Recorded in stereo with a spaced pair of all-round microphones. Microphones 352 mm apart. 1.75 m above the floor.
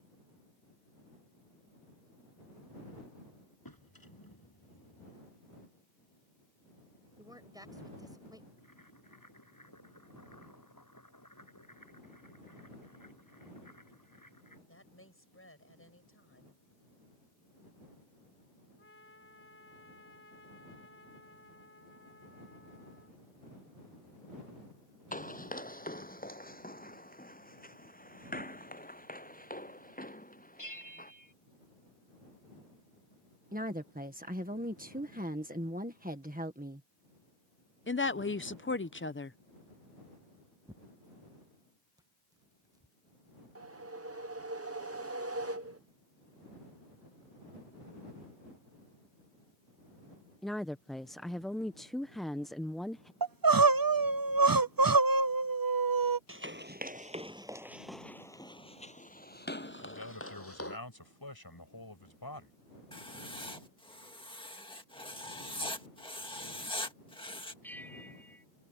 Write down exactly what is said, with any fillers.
You weren't vexed with disappointment. That may spread at any time. In either place, I have only two hands and one head to help me. In that way, you support each other. In either place, I have only two hands and one head. I doubt if there was an ounce of flesh on the whole of its body.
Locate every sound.
3.6 s a drawer: 65° left (ahead or behind)
7.2 s a woman speaking: 10° right (ahead or behind)
8.6 s boiling: 55° left (ahead or behind)
14.7 s a woman speaking: 35° left (ahead or behind)
18.8 s a trumpet: 35° left (ahead or behind)
25.1 s running footsteps: 20° left (ahead or behind)
30.6 s a bell: 55° left (ahead or behind)
33.5 s a woman speaking: 25° right (ahead or behind)
37.9 s a woman speaking: 30° left (ahead or behind)
40.7 s tearing paper: 10° right (ahead or behind)
43.5 s a whoosh: 40° right (ahead or behind)
50.4 s a woman speaking: centre (ahead or behind)
53.2 s crying: 65° right (ahead or behind)
56.3 s running footsteps: 35° right (ahead or behind); by 60.8 s 40° left (ahead or behind)
59.8 s a man speaking: 75° left (ahead or behind)
62.9 s writing: 15° left (ahead or behind)
67.6 s a bell: 5° left (ahead or behind)